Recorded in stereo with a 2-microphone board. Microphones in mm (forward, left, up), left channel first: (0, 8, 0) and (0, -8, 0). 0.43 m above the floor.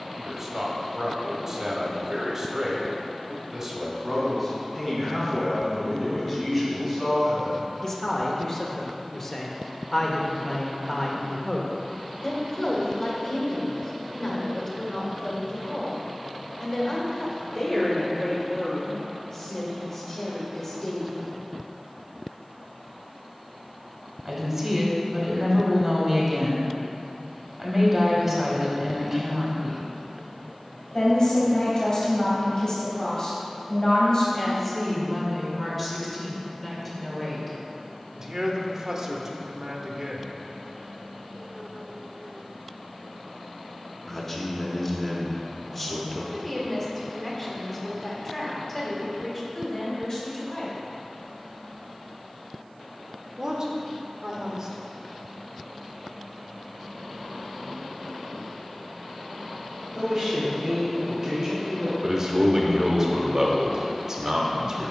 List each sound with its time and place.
0.1 s a man speaking: 20° right (ahead or behind), 1.0 m
4.0 s a man speaking: 10° left (ahead or behind), 2.5 m
7.8 s a man speaking: 30° left (ahead or behind), 0.9 m
12.2 s a woman speaking: 35° left (ahead or behind), 1.5 m
17.6 s a woman speaking: 35° left (ahead or behind), 1.2 m
24.2 s a woman speaking: 10° right (ahead or behind), 1.2 m
30.9 s a woman speaking: 50° left (ahead or behind), 2 m
34.3 s a woman speaking: 15° left (ahead or behind), 1.6 m
38.1 s a man speaking: 30° right (ahead or behind), 0.8 m
44.1 s a man speaking: 25° left (ahead or behind), 1.1 m
46.3 s a woman speaking: 20° left (ahead or behind), 1.2 m
49.5 s a woman speaking: 40° left (ahead or behind), 2 m
53.4 s a woman speaking: 30° right (ahead or behind), 1.2 m
60.0 s a woman speaking: 30° right (ahead or behind), 1.7 m
62.0 s a man speaking: 30° right (ahead or behind), 0.8 m